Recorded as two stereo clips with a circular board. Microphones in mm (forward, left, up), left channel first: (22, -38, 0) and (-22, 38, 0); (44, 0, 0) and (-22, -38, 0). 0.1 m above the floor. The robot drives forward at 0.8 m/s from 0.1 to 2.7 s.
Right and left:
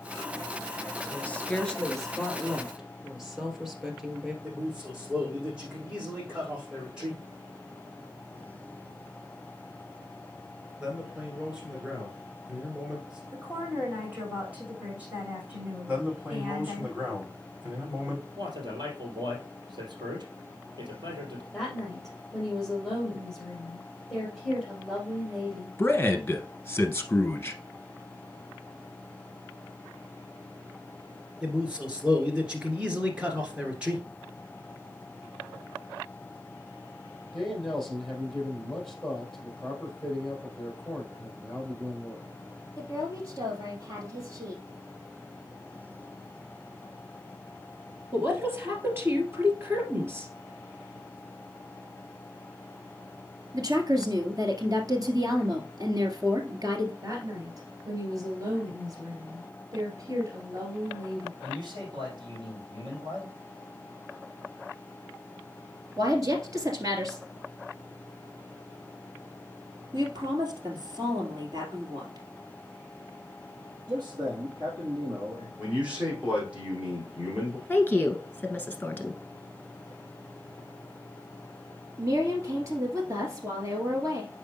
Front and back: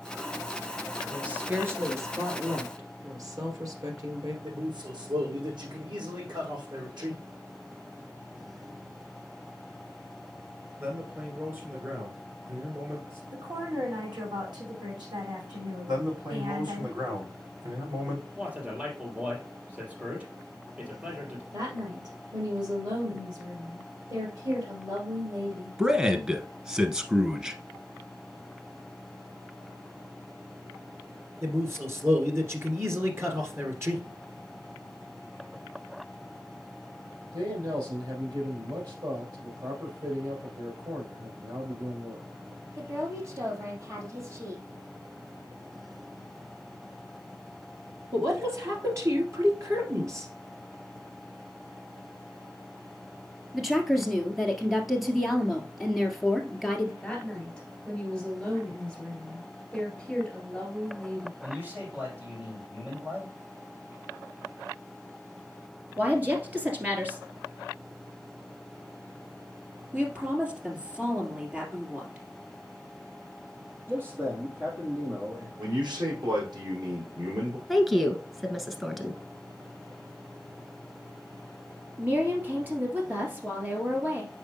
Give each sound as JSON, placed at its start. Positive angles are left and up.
{"t": 1.1, "sound": "a woman speaking", "azimuth_deg": -90, "distance_m": 1.3}
{"t": 4.4, "sound": "a man speaking", "azimuth_deg": -160, "distance_m": 5.0}
{"t": 10.8, "sound": "a man speaking", "azimuth_deg": -170, "distance_m": 2.0}
{"t": 13.3, "sound": "a woman speaking", "azimuth_deg": -170, "distance_m": 5.5}
{"t": 15.9, "sound": "a man speaking", "azimuth_deg": -165, "distance_m": 5.5}
{"t": 18.4, "sound": "a man speaking", "azimuth_deg": 140, "distance_m": 3.0}
{"t": 21.5, "sound": "a woman speaking", "azimuth_deg": -145, "distance_m": 3.5}
{"t": 25.8, "sound": "a man speaking", "azimuth_deg": -85, "distance_m": 1.2}
{"t": 31.4, "sound": "a man speaking", "azimuth_deg": -170, "distance_m": 1.8}
{"t": 37.3, "sound": "a man speaking", "azimuth_deg": -145, "distance_m": 3.5}
{"t": 42.8, "sound": "a woman speaking", "azimuth_deg": 165, "distance_m": 3.0}
{"t": 48.1, "sound": "a woman speaking", "azimuth_deg": 175, "distance_m": 2.0}
{"t": 53.5, "sound": "a woman speaking", "azimuth_deg": 125, "distance_m": 1.5}
{"t": 57.0, "sound": "a woman speaking", "azimuth_deg": 105, "distance_m": 1.8}
{"t": 61.4, "sound": "a man speaking", "azimuth_deg": 145, "distance_m": 4.0}
{"t": 66.0, "sound": "a woman speaking", "azimuth_deg": 150, "distance_m": 2.5}
{"t": 69.9, "sound": "a woman speaking", "azimuth_deg": 140, "distance_m": 2.5}
{"t": 73.9, "sound": "a man speaking", "azimuth_deg": 150, "distance_m": 2.5}
{"t": 75.6, "sound": "a man speaking", "azimuth_deg": -165, "distance_m": 4.0}
{"t": 77.7, "sound": "a woman speaking", "azimuth_deg": -60, "distance_m": 1.1}
{"t": 82.0, "sound": "a woman speaking", "azimuth_deg": 155, "distance_m": 2.0}